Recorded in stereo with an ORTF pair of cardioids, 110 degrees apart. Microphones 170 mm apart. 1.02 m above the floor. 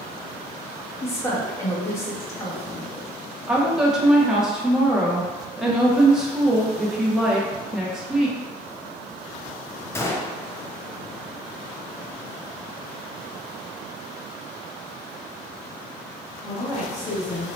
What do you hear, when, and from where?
1.0 s a woman speaking: 15° left, 1.3 m
3.5 s a woman speaking: 5° right, 0.9 m
9.9 s a gunshot: 15° left, 0.5 m
16.4 s a woman speaking: 40° left, 1.2 m